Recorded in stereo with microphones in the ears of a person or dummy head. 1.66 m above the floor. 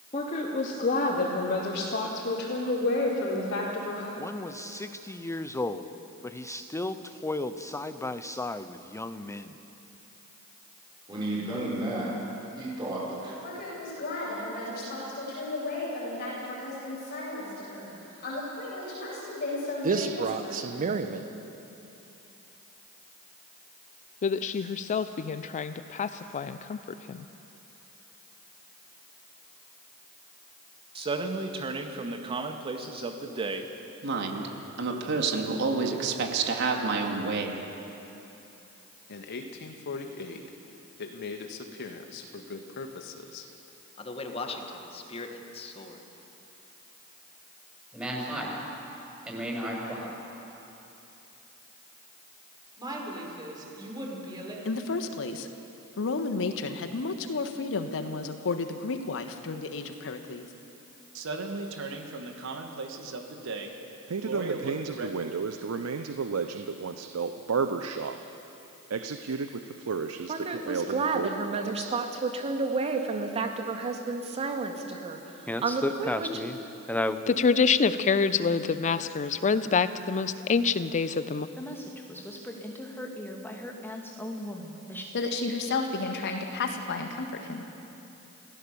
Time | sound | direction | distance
0.1 | a woman speaking | 30° left (ahead or behind) | 2.5 m
4.2 | a man speaking | 15° left (ahead or behind) | 0.8 m
11.1 | a man speaking | 30° right (ahead or behind) | 6 m
13.4 | a woman speaking | 55° left (ahead or behind) | 8.5 m
19.8 | a man speaking | 40° right (ahead or behind) | 1.2 m
24.2 | a woman speaking | 40° left (ahead or behind) | 0.6 m
30.9 | a man speaking | 20° right (ahead or behind) | 1.6 m
34.0 | a woman speaking | 70° right (ahead or behind) | 2.5 m
39.1 | a man speaking | 65° left (ahead or behind) | 1.7 m
44.0 | a man speaking | 30° left (ahead or behind) | 2 m
47.9 | a man speaking | 10° right (ahead or behind) | 7.5 m
52.8 | a woman speaking | 25° right (ahead or behind) | 5.5 m
54.6 | a woman speaking | 75° left (ahead or behind) | 1.4 m
61.1 | a man speaking | 70° right (ahead or behind) | 2 m
64.1 | a man speaking | 85° right | 0.8 m
70.3 | a woman speaking | 30° right (ahead or behind) | 1.9 m
75.5 | a man speaking | 10° left (ahead or behind) | 0.9 m
77.3 | a woman speaking | 40° left (ahead or behind) | 0.8 m
81.6 | a woman speaking | 15° left (ahead or behind) | 2.5 m
85.1 | a woman speaking | 65° left (ahead or behind) | 1.9 m